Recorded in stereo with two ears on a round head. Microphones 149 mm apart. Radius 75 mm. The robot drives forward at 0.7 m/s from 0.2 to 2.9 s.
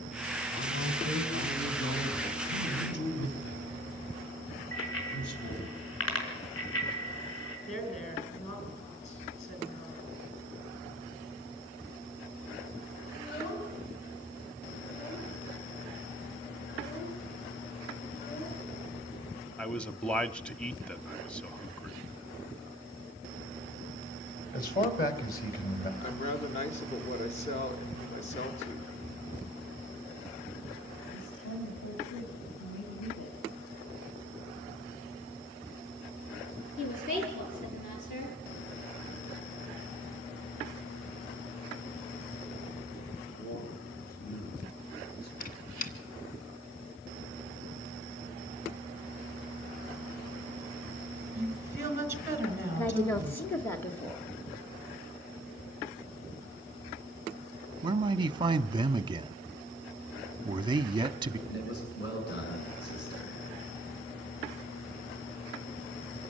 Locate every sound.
0.5 s a man speaking: 70° left (ahead or behind), 4.5 m; by 5.7 s 75° left (ahead or behind), 4.5 m
4.7 s a bicycle bell: 80° left, 5 m
7.7 s a woman speaking: 35° left (ahead or behind), 6 m
13.1 s a child speaking: 55° left (ahead or behind), 5.5 m
19.6 s a man speaking: 5° left (ahead or behind), 0.6 m
24.5 s a man speaking: 50° left (ahead or behind), 2 m
26.0 s a woman speaking: 40° left (ahead or behind), 1.4 m
31.1 s a woman speaking: 75° left (ahead or behind), 3.5 m
36.8 s a woman speaking: 50° left (ahead or behind), 9.5 m
43.4 s a man speaking: 60° left (ahead or behind), 8 m
45.4 s a squeak: 55° left (ahead or behind), 1.9 m
51.4 s a woman speaking: 15° right (ahead or behind), 3.5 m
52.8 s a woman speaking: 15° left (ahead or behind), 1.2 m
57.8 s a man speaking: 25° right (ahead or behind), 0.7 m
61.5 s a man speaking: 65° left (ahead or behind), 7.5 m